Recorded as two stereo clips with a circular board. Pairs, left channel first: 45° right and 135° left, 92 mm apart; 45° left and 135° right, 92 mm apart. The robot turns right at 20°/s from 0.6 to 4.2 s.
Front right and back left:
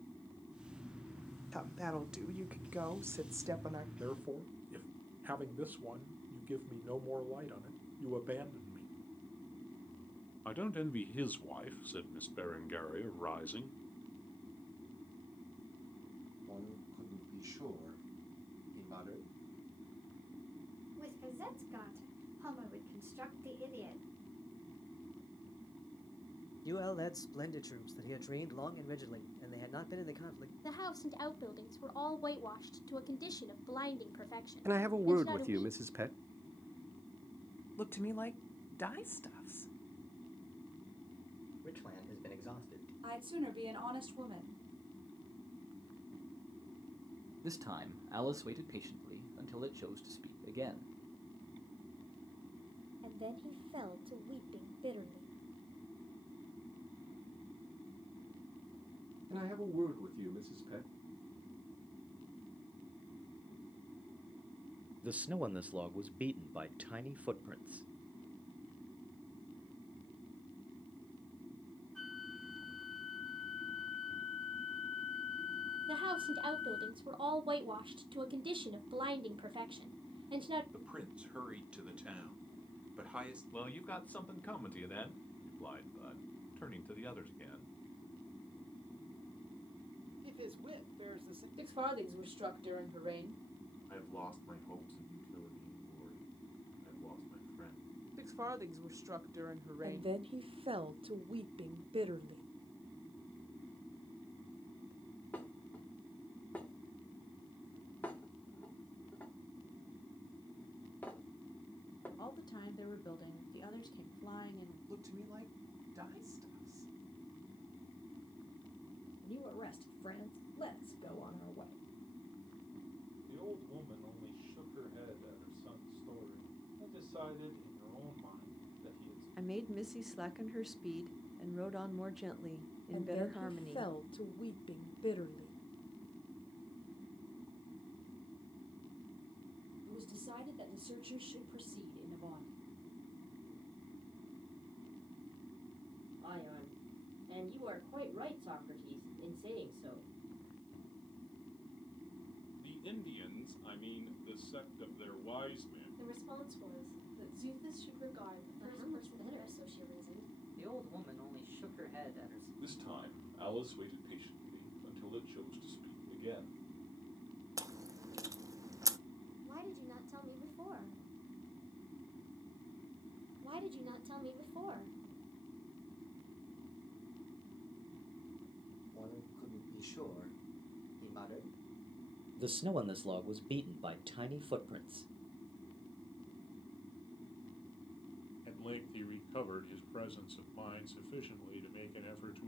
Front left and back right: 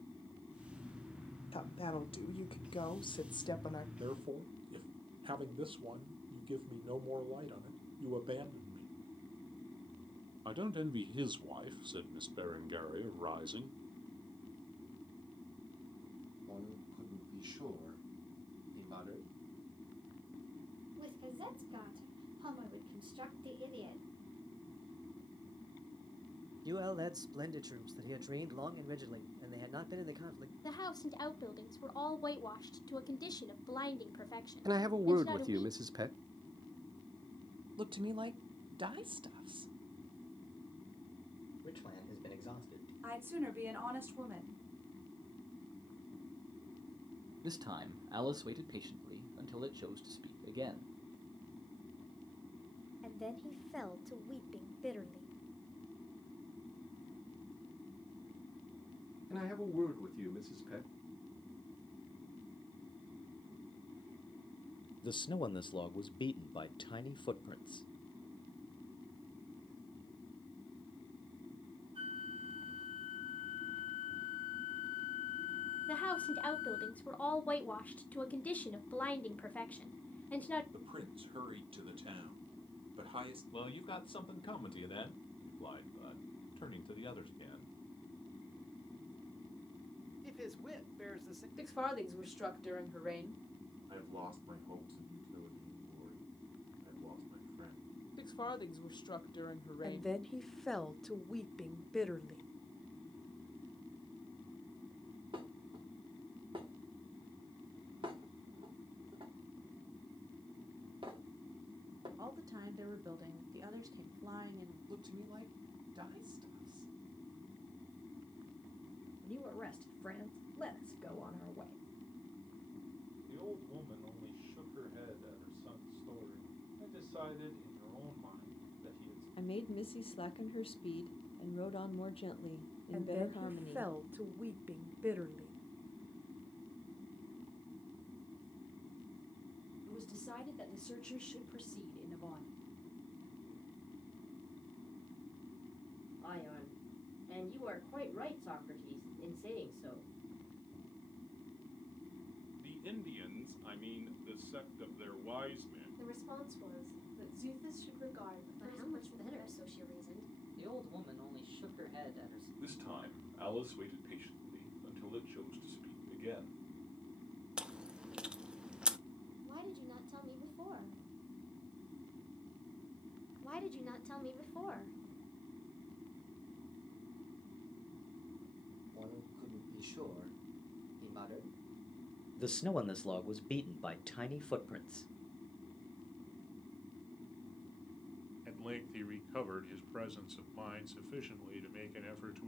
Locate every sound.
1.5 s a woman speaking: 40° left, 0.9 m; by 3.9 s 90° left, 0.9 m
4.0 s a man speaking: 160° right, 1.2 m; by 8.9 s 155° right, 1.2 m
10.4 s a man speaking: 115° right, 0.8 m
16.4 s a man speaking: 175° right, 4 m
21.0 s a woman speaking: 160° right, 2.0 m
26.6 s a man speaking: 90° right, 0.6 m
30.6 s a woman speaking: straight ahead, 0.8 m
34.6 s a man speaking: 170° right, 0.5 m
37.8 s a woman speaking: 110° right, 0.7 m
41.6 s a man speaking: 20° left, 1.7 m
43.0 s a woman speaking: 160° left, 2.0 m
47.4 s a man speaking: 175° right, 0.7 m
53.0 s a woman speaking: 135° left, 0.9 m
59.3 s a man speaking: 135° left, 1.4 m
65.0 s a man speaking: 60° left, 0.5 m
72.0 s a flute: 130° right, 2.5 m
75.9 s a woman speaking: 120° left, 0.9 m
80.7 s a man speaking: 145° right, 1.8 m
83.5 s a man speaking: 30° left, 1.1 m
90.2 s a man speaking: 135° left, 1.3 m
91.6 s a woman speaking: 135° left, 3 m
93.9 s a man speaking: 110° right, 2.5 m
98.2 s a woman speaking: 80° left, 0.7 m
99.8 s a woman speaking: 130° left, 0.7 m
105.3 s dishes clattering: 115° right, 2 m
112.2 s a woman speaking: 85° right, 1.3 m
114.9 s a woman speaking: 175° right, 2 m
119.2 s a woman speaking: 30° right, 1.2 m
123.3 s a man speaking: 170° left, 2.5 m
129.4 s a woman speaking: 50° left, 0.9 m
132.9 s a woman speaking: 65° right, 1.0 m
139.9 s a woman speaking: 125° left, 2.5 m
146.2 s a man speaking: 125° left, 3 m
152.6 s a man speaking: 65° right, 1.2 m
156.0 s a woman speaking: 165° left, 3.5 m
158.6 s a woman speaking: 130° left, 2.5 m
160.6 s a man speaking: 160° right, 2.5 m
162.6 s a man speaking: 155° left, 3.5 m
167.6 s chewing: 150° left, 0.5 m
169.4 s a woman speaking: 170° right, 1.6 m
173.4 s a woman speaking: 125° left, 1.2 m
178.9 s a man speaking: 95° right, 2.5 m
182.4 s a man speaking: 125° left, 1.1 m
188.4 s a man speaking: 50° right, 1.3 m